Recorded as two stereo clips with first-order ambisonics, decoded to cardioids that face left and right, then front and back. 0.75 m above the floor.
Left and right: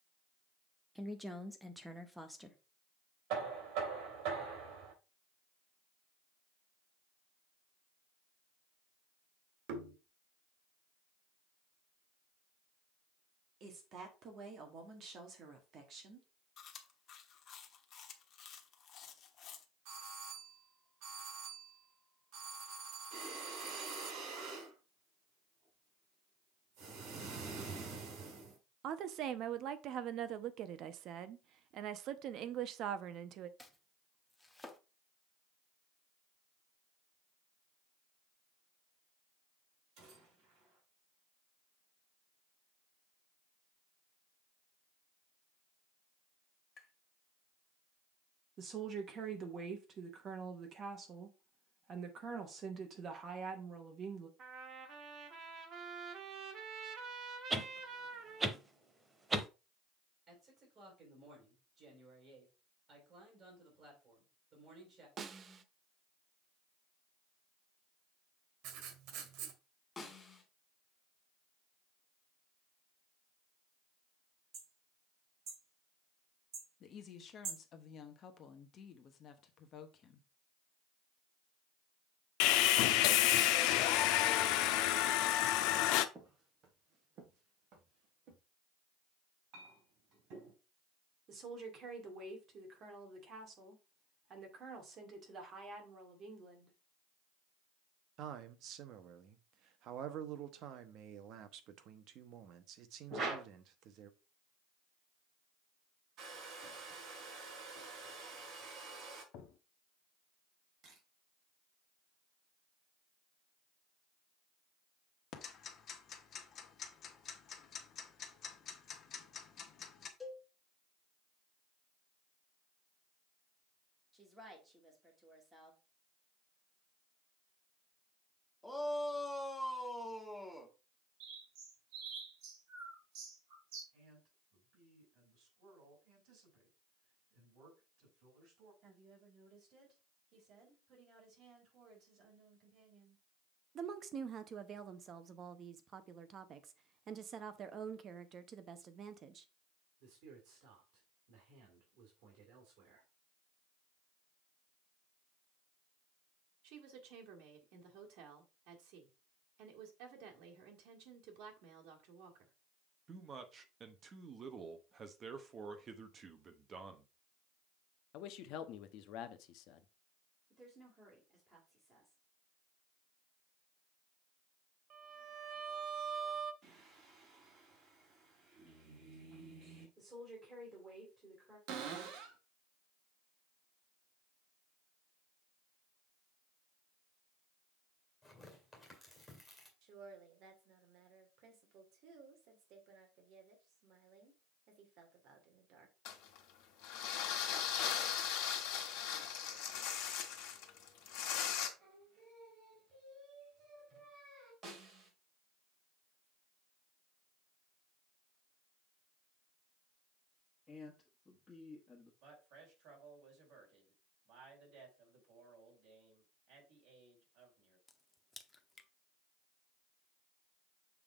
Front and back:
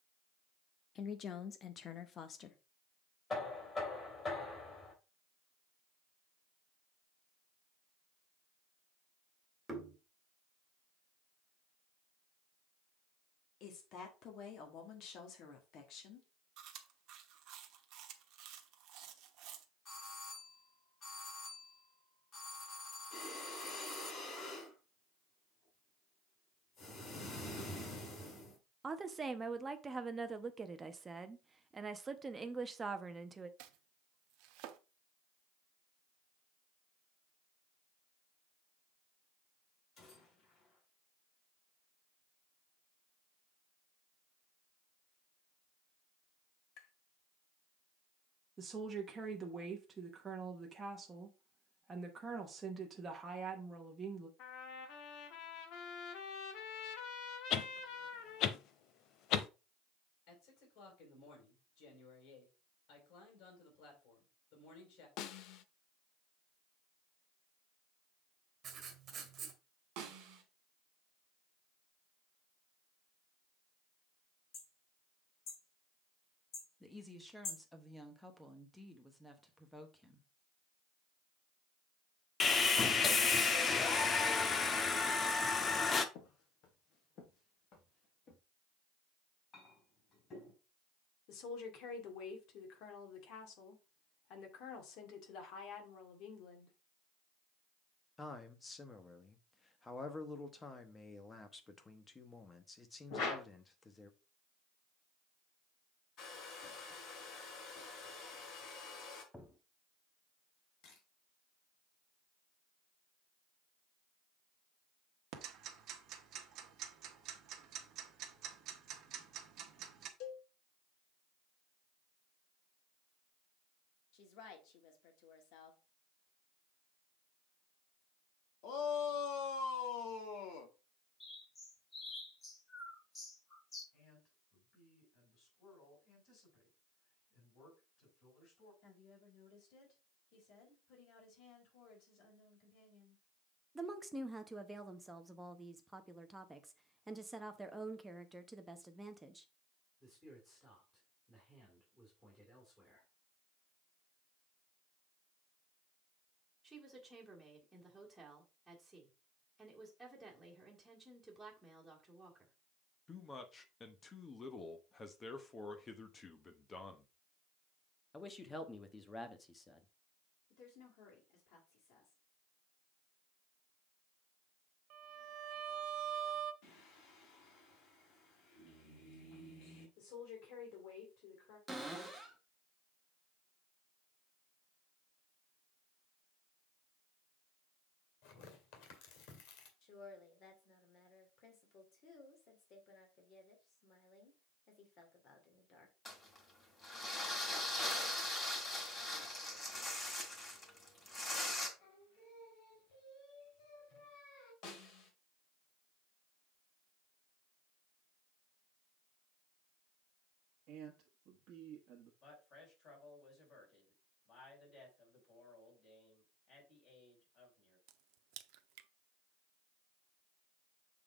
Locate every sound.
0.9 s a woman speaking: 5° right, 0.7 m
3.3 s knocking: 70° right, 3 m
9.7 s knocking: 100° right, 1.7 m
13.6 s a woman speaking: 40° right, 1.6 m
16.6 s chewing: 145° left, 1.1 m
19.9 s a doorbell: 60° right, 4.5 m
23.1 s breathing: 65° right, 3.5 m
28.8 s a woman speaking: 110° right, 0.7 m
33.6 s chopping: 175° left, 0.7 m
40.0 s a gunshot: 60° right, 5 m
46.8 s tapping: 30° left, 1.4 m
48.6 s a woman speaking: 120° right, 1.0 m
54.4 s a trumpet: 35° right, 1.3 m
57.5 s a whoosh: 15° right, 0.7 m
60.3 s a man speaking: 30° right, 3.5 m
65.2 s a snare drum: 25° right, 0.6 m
68.6 s writing: 120° right, 1.4 m
70.0 s a snare drum: 170° left, 2 m
74.5 s hammering: 40° right, 3 m
76.8 s a woman speaking: 85° left, 1.0 m
82.4 s sawing: 70° left, 0.7 m
86.2 s footsteps: 20° right, 1.5 m; by 88.4 s 55° right, 3.5 m
89.5 s a clink: 65° right, 5 m
91.3 s a woman speaking: 30° right, 1.9 m
98.2 s a man speaking: 70° right, 0.9 m
103.1 s a whoosh: 30° right, 4 m
106.2 s a hair dryer: 45° right, 5 m
109.3 s a thud: 85° left, 0.9 m
110.8 s a camera shutter: 35° right, 3.5 m
115.3 s ticking: 140° left, 1.1 m
120.2 s a cowbell: 5° left, 1.7 m
124.1 s a woman speaking: 5° right, 2.0 m
128.6 s a shout: 5° left, 1.5 m
131.2 s a bird: 70° right, 3.5 m
133.9 s a man speaking: 40° right, 5 m
138.8 s a woman speaking: 40° right, 4 m
143.8 s a woman speaking: 105° right, 0.7 m
150.0 s a man speaking: 80° right, 2 m
156.6 s a woman speaking: 95° right, 1.6 m
163.1 s a man speaking: 55° right, 0.9 m
168.1 s a man speaking: 75° left, 0.8 m
170.5 s a woman speaking: 20° right, 2.5 m
174.9 s a violin: 145° right, 0.9 m
176.6 s singing: 30° right, 3 m
180.0 s a woman speaking: 15° right, 2.5 m
181.7 s a cupboard door: 90° right, 1.4 m
188.2 s tearing paper: straight ahead, 2 m
189.8 s a woman speaking: 50° right, 1.9 m
196.1 s crumpling: 75° left, 1.8 m
201.8 s singing: 25° right, 3.5 m
204.6 s a snare drum: 25° right, 3.5 m
210.7 s a man speaking: 160° left, 1.5 m
212.2 s a man speaking: 50° right, 4 m
217.9 s a crack: 170° left, 0.6 m